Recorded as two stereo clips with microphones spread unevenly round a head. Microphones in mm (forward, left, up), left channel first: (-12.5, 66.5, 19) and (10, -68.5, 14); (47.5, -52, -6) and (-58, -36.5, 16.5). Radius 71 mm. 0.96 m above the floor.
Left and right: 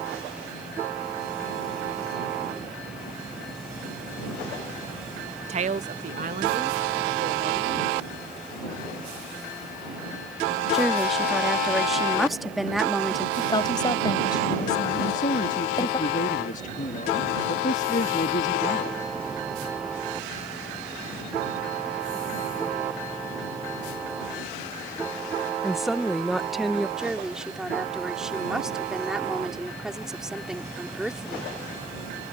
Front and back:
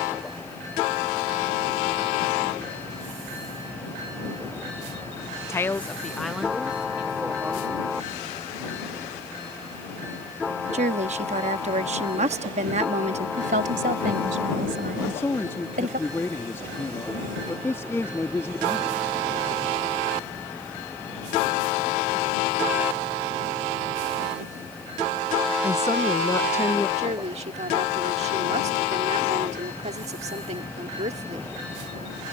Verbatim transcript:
Tales of the Islanders. Truly, she thought afterwards, she must have been that moment in he felt himself vanquish by the sun. I'm sorry to keep you waiting, Mister Kuno, but this is my busy hour. And suddenly not turn me up. Surely, she thought afterwards, she must have been that moment in the presence of something unearthly.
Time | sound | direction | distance
5.5 | a woman speaking | 55° right | ?
10.7 | a woman speaking | 170° right | ?
13.4 | a woman speaking | 160° left | ?
15.0 | a man speaking | 65° left | ?
25.6 | a woman speaking | 5° left | ?
27.0 | a woman speaking | 165° right | ?